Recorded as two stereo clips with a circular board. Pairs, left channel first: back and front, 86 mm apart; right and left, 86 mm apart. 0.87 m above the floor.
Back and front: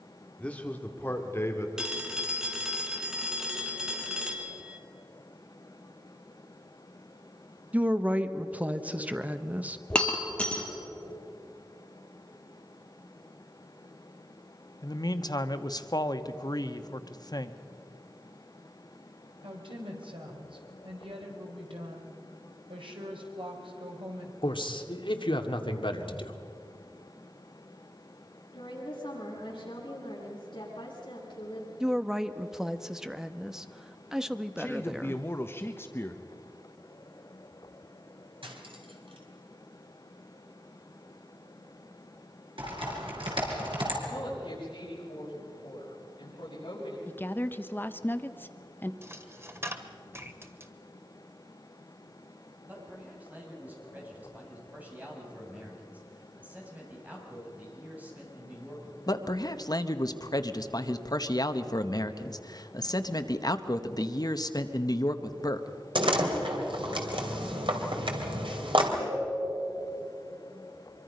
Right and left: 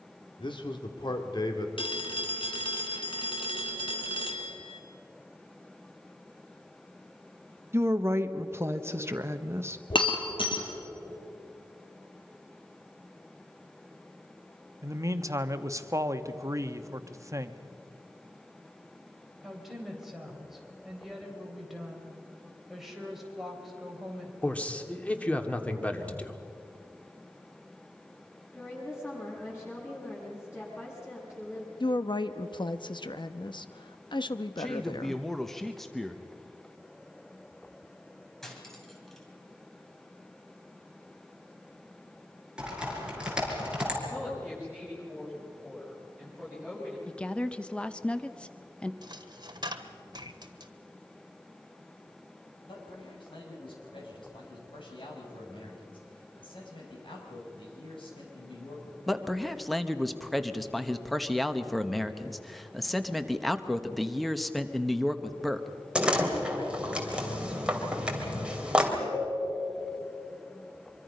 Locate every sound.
0.4 s a man speaking: 105° right, 2 m; by 1.7 s 125° right, 2.5 m
1.8 s a phone ringing: 85° right, 1.7 m
7.7 s a woman speaking: 60° left, 1.0 m
9.9 s breaking glass: 105° right, 3 m
14.8 s a man speaking: 140° left, 1.1 m
19.4 s a woman speaking: 5° left, 4 m
24.4 s a man speaking: 165° right, 1.7 m
28.5 s a woman speaking: 150° right, 8 m
31.8 s a woman speaking: 85° right, 0.9 m
34.6 s a man speaking: 170° right, 1.0 m
38.4 s cutlery clinking: 5° right, 3 m
42.6 s typing on a keyboard: 10° left, 5 m
44.1 s a woman speaking: 155° right, 6 m
47.1 s a woman speaking: 150° right, 0.9 m
49.0 s a dropped coin: 60° left, 1.2 m
52.7 s a man speaking: 75° right, 6.5 m
59.1 s a man speaking: straight behind, 1.1 m
66.0 s a door slam: 15° left, 3 m
69.0 s a cowbell: 160° right, 6 m